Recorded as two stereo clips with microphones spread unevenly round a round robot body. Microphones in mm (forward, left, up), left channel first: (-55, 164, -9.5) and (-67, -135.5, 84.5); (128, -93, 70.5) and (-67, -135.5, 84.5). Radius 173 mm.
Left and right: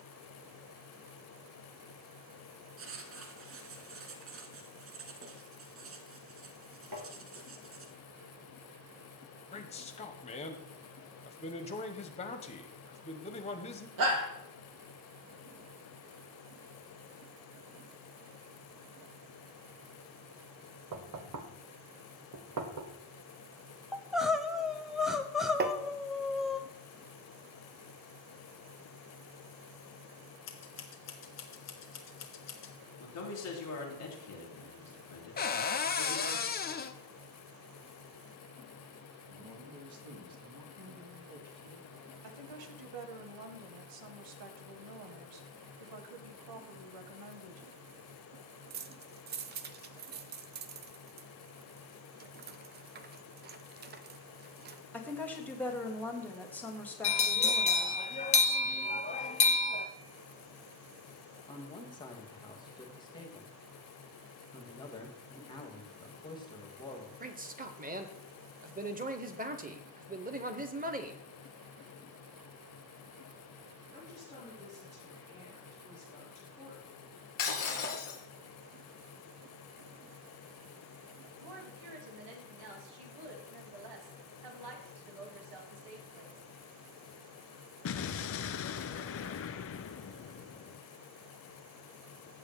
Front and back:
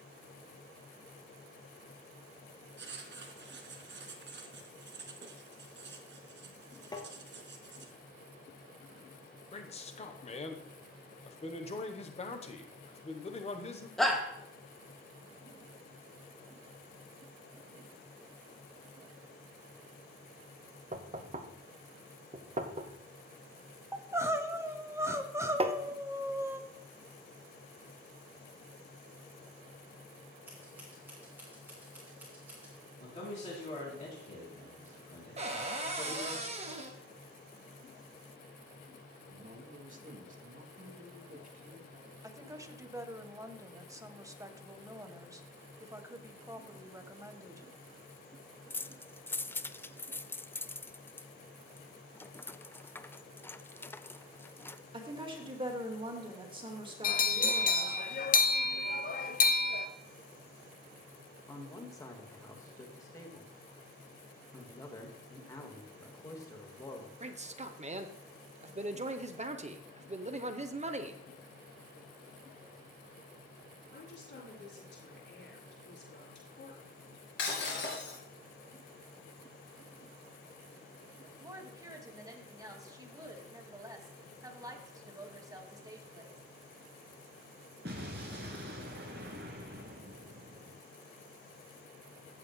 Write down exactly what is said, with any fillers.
Great Scott, man. I've been enjoying his bounty. I've been living on his... Ah! Somebody says you are an educated man. I think I should do better in London at some respectable milliners, if I could be properly recommended. I think I should do better in London at some respectable milliners. On one side of the house stood the stable. On the other, an alley for a cloister of laurel. Great Scott, man! I've been enjoying his bounty. I've been living on his money. I'm just only listening to my hand. He's not important. More Puritan than anything else, she would, nevertheless, have liked to devote herself to stage plays.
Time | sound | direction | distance
2.8 | writing | 140° right | 1.6 m
6.9 | tapping | 60° right | 1.5 m
9.5 | a man speaking | 50° left | 1.2 m
14.0 | a shout | 70° right | 1.9 m
20.9 | knocking | 120° right | 1.1 m
23.9 | crying | 130° left | 0.9 m
25.6 | tapping | 150° right | 0.8 m
30.5 | scissors | 110° left | 2 m
33.0 | a man speaking | 70° left | 3.5 m
35.4 | a cupboard door | 130° left | 0.9 m
39.3 | a man speaking | 120° right | 2.5 m
42.2 | a woman speaking | 95° right | 1.6 m
48.7 | keys jangling | 40° right | 0.5 m
54.9 | a woman speaking | 140° left | 1.6 m
57.0 | a bell | 40° left | 0.7 m
61.5 | a man speaking | 65° left | 1.5 m
67.2 | a man speaking | 160° right | 1.0 m
73.9 | a woman speaking | 10° right | 5.5 m
77.4 | breaking glass | 45° left | 3 m
81.4 | a woman speaking | 95° right | 2.5 m
87.8 | an explosion | 135° left | 0.7 m